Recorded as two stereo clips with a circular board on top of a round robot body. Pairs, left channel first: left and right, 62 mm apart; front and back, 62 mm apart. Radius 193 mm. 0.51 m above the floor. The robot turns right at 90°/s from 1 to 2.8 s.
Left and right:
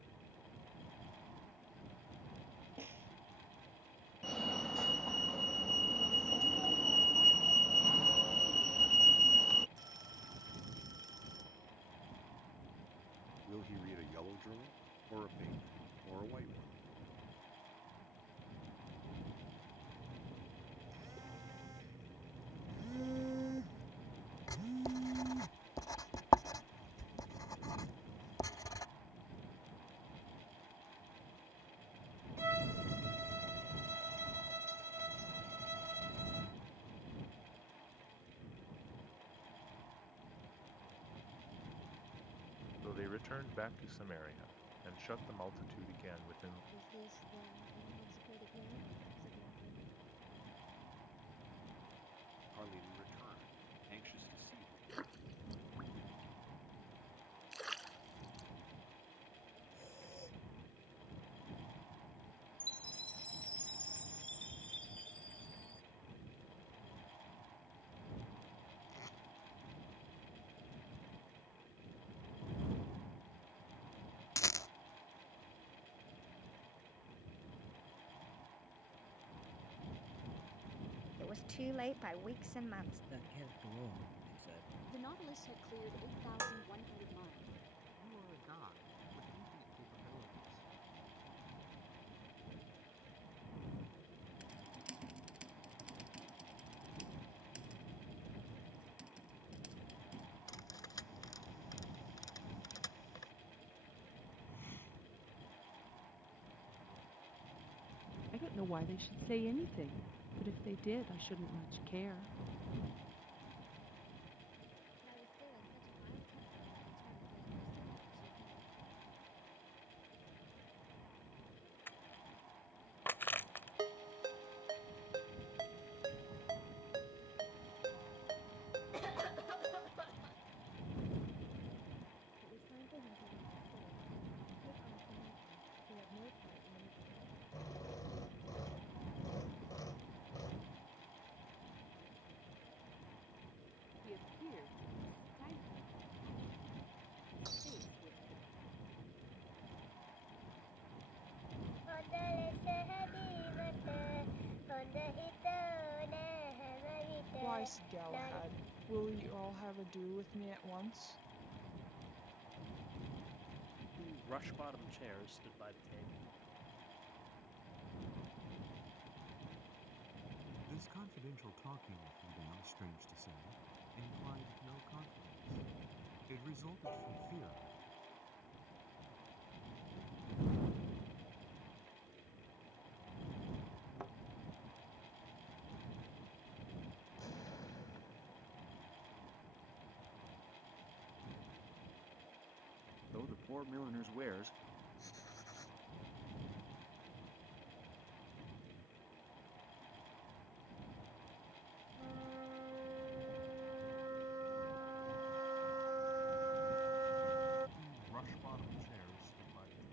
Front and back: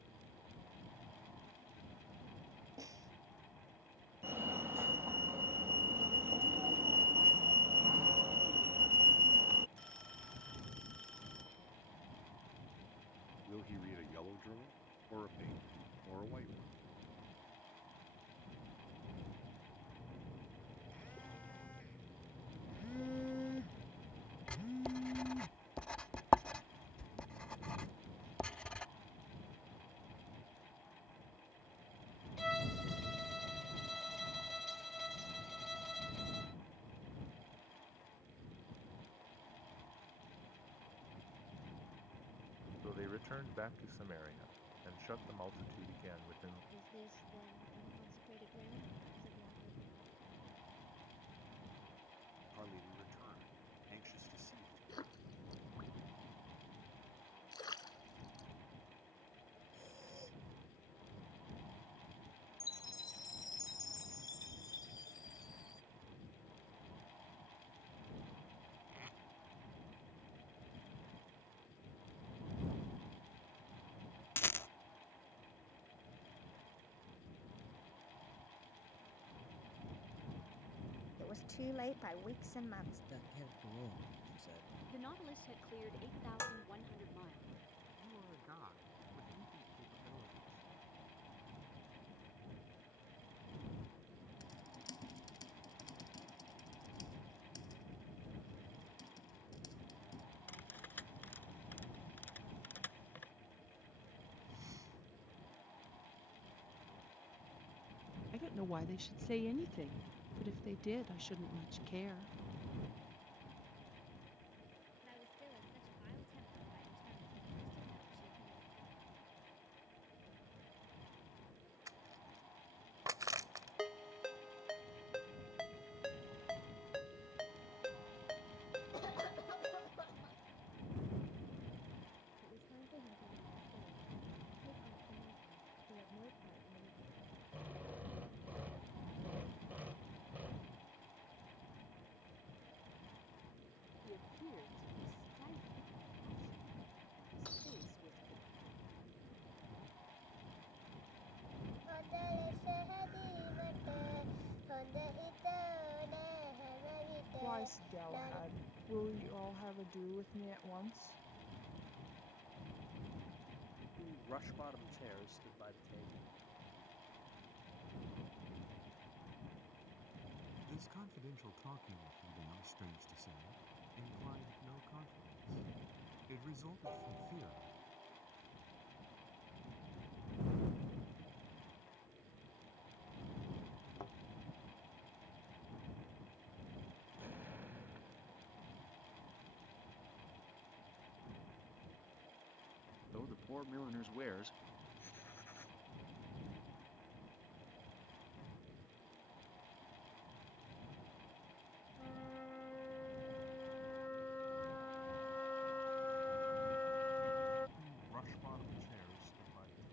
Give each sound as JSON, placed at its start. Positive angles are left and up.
{"t": 2.8, "sound": "a snare drum", "azimuth_deg": -145}
{"t": 4.2, "sound": "a fire alarm", "azimuth_deg": 165}
{"t": 9.8, "sound": "a phone ringing", "azimuth_deg": -75}
{"t": 13.5, "sound": "a man speaking", "azimuth_deg": -55}
{"t": 19.9, "sound": "a phone buzzing", "azimuth_deg": -70}
{"t": 24.5, "sound": "writing", "azimuth_deg": 75}
{"t": 32.4, "sound": "a violin", "azimuth_deg": -90}
{"t": 42.8, "sound": "a man speaking", "azimuth_deg": 170}
{"t": 46.7, "sound": "a woman speaking", "azimuth_deg": 80}
{"t": 52.5, "sound": "a man speaking", "azimuth_deg": -145}
{"t": 54.9, "sound": "a splash", "azimuth_deg": 0}
{"t": 59.7, "sound": "breathing", "azimuth_deg": 140}
{"t": 62.6, "sound": "a chime", "azimuth_deg": 20}
{"t": 68.9, "sound": "tape being pulled", "azimuth_deg": 120}
{"t": 74.4, "sound": "a rattle", "azimuth_deg": 55}
{"t": 81.2, "sound": "a woman speaking", "azimuth_deg": -15}
{"t": 83.1, "sound": "a man speaking", "azimuth_deg": -30}
{"t": 84.9, "sound": "a woman speaking", "azimuth_deg": 70}
{"t": 86.4, "sound": "dishes clattering", "azimuth_deg": -45}
{"t": 88.0, "sound": "a man speaking", "azimuth_deg": -125}
{"t": 94.4, "sound": "typing on a keyboard", "azimuth_deg": -15}
{"t": 100.5, "sound": "cutlery clinking", "azimuth_deg": 65}
{"t": 104.4, "sound": "a whoosh", "azimuth_deg": 145}
{"t": 108.3, "sound": "a woman speaking", "azimuth_deg": 75}
{"t": 115.0, "sound": "a woman speaking", "azimuth_deg": 90}
{"t": 121.9, "sound": "crushing", "azimuth_deg": 145}
{"t": 123.8, "sound": "a ringtone", "azimuth_deg": -100}
{"t": 128.9, "sound": "a cough", "azimuth_deg": -5}
{"t": 132.4, "sound": "a woman speaking", "azimuth_deg": 35}
{"t": 137.5, "sound": "a drill", "azimuth_deg": 115}
{"t": 144.0, "sound": "a woman speaking", "azimuth_deg": 25}
{"t": 147.4, "sound": "breaking glass", "azimuth_deg": -70}
{"t": 151.9, "sound": "singing", "azimuth_deg": 155}
{"t": 157.4, "sound": "a woman speaking", "azimuth_deg": -5}
{"t": 164.0, "sound": "a man speaking", "azimuth_deg": 0}
{"t": 170.7, "sound": "a man speaking", "azimuth_deg": -140}
{"t": 176.8, "sound": "a piano", "azimuth_deg": 135}
{"t": 184.0, "sound": "a thud", "azimuth_deg": -15}
{"t": 187.2, "sound": "an explosion", "azimuth_deg": 120}
{"t": 193.1, "sound": "a man speaking", "azimuth_deg": -65}
{"t": 195.0, "sound": "writing", "azimuth_deg": 60}
{"t": 202.0, "sound": "a flute", "azimuth_deg": -65}
{"t": 207.8, "sound": "a man speaking", "azimuth_deg": 45}